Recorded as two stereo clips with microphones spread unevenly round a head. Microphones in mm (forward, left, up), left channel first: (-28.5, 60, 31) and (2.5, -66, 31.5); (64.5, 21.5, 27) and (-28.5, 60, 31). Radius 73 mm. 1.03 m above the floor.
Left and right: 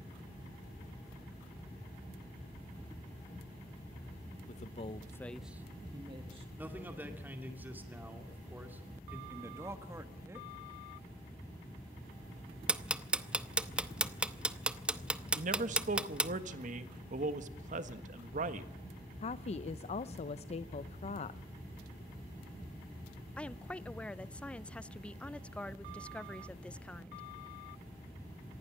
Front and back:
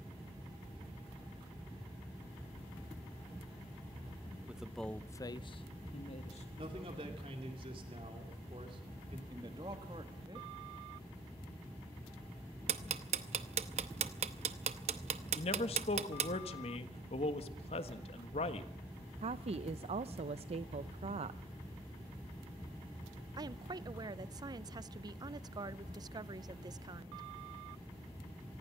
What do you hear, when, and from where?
4.5 s a man speaking: 80° left, 1.0 m; by 6.5 s 30° right, 1.6 m
6.6 s a man speaking: 150° right, 2.5 m
9.3 s a man speaking: 145° right, 1.8 m
12.7 s ticking: 160° right, 0.8 m
15.3 s a man speaking: 45° right, 1.5 m
19.2 s a woman speaking: 145° left, 0.5 m
23.4 s a woman speaking: straight behind, 0.6 m